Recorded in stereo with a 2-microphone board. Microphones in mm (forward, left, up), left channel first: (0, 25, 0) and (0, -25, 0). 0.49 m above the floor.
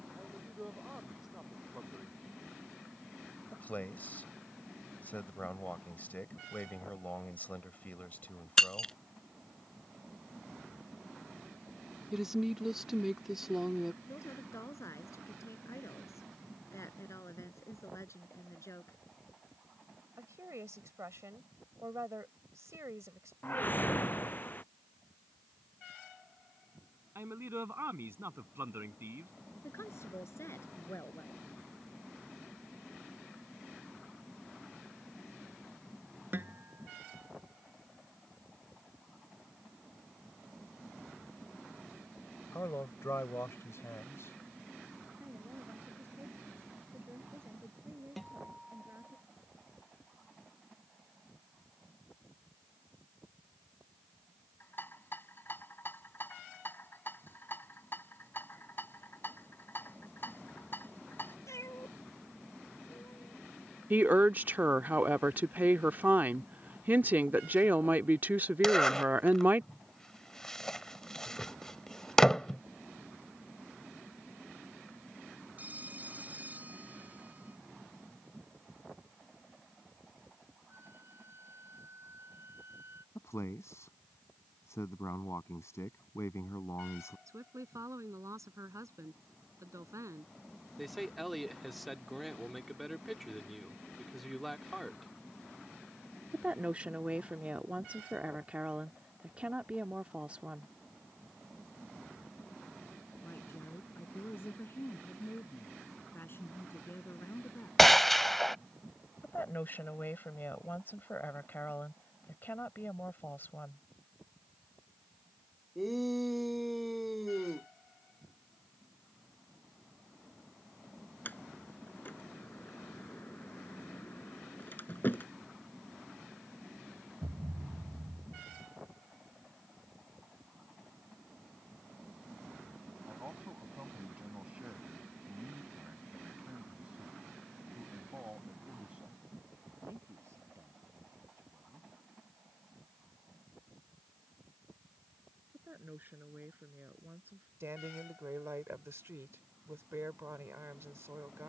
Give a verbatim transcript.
A place, said the brown walking stick, waving her long and slender feelers to and fro. It is needless to make this long lip. Those are the doll's eyes to contain idols. That, at all events, is the legend and the joke. A curious expression, or rather, series of expressions. I am a leader of armies, not of plundering thieves. The constable said, well, well. Karlov dry washed his hands. I am one of them took his headpiece. The drink was ended three years ago, and dropped it. He urged her, however, to pay her fine, hinting that jail might be too severe on her and might. A place, said the brown walking stick, waving her long and swiftly following the loss of her husband, the Dauphin. They say Eliot has said Grant will make a better pitcher than you, because you lack heart. Put that notion away from you at once and forever, Caroline. There cannot be a more false one. Like Job, I feel as if a hand had made me, fashioned me together round about. Put that notion away from you at once and forever, Caroline. There cannot be a more false one. Ooh. I also accompanied General Sheridan, who meantime had returned to the city, to a ball at Riverside. Thank you, Citadel, answered Chicago. Put that notion away from you at once. Standing in the gray light of the street, with bare brawny arms and soiled garments.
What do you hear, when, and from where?
0.2 s a man speaking: 15° right (ahead or behind); by 2.5 s 10° right (ahead or behind)
3.5 s a man speaking: 35° left (ahead or behind)
8.6 s breaking glass: 10° left (ahead or behind)
12.1 s a woman speaking: 5° right (ahead or behind)
14.0 s a woman speaking: 65° left (ahead or behind)
20.2 s a woman speaking: 65° right (ahead or behind)
23.4 s a whoosh: 35° left (ahead or behind)
27.1 s a man speaking: 50° right (ahead or behind)
29.6 s a woman speaking: 55° left (ahead or behind)
36.3 s a guitar: 40° right (ahead or behind)
42.5 s a man speaking: 55° left (ahead or behind)
45.2 s a woman speaking: 50° right (ahead or behind)
48.2 s a guitar: centre (ahead or behind)
54.6 s a rattle: 40° left (ahead or behind)
61.5 s a cat meowing: 70° left (ahead or behind)
63.9 s a woman speaking: 35° right (ahead or behind)
68.6 s a zipper: 15° left (ahead or behind)
75.6 s a phone ringing: 35° right (ahead or behind)
80.7 s a flute: 50° right (ahead or behind)
83.2 s a man speaking: 65° left (ahead or behind)
87.3 s a woman speaking: 75° right (ahead or behind)
90.8 s a man speaking: centre (ahead or behind)
96.3 s a woman speaking: 25° right (ahead or behind)
103.2 s a woman speaking: 45° left (ahead or behind)
107.8 s a gunshot: 5° left (ahead or behind)
109.2 s a woman speaking: 40° left (ahead or behind)
115.8 s a shout: centre (ahead or behind)
121.2 s a sliding door: 35° left (ahead or behind)
127.2 s a thud: 70° right (ahead or behind)
133.1 s a man speaking: 25° right (ahead or behind)
139.8 s a man speaking: 60° right (ahead or behind)
145.5 s a woman speaking: 40° right (ahead or behind)
147.6 s a woman speaking: 55° right (ahead or behind)